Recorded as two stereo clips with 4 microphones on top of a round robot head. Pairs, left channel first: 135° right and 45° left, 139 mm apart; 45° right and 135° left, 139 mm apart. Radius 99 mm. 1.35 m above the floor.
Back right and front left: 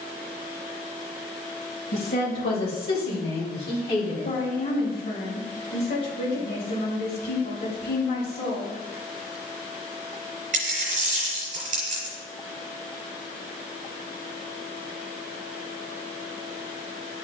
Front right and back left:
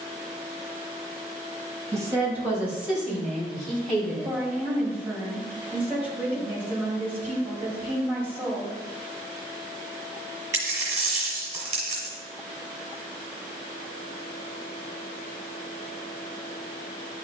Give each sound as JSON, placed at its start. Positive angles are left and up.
{"t": 1.9, "sound": "a woman speaking", "azimuth_deg": -155, "distance_m": 2.5}
{"t": 4.2, "sound": "a woman speaking", "azimuth_deg": -145, "distance_m": 3.0}
{"t": 10.5, "sound": "a dropped coin", "azimuth_deg": 70, "distance_m": 1.3}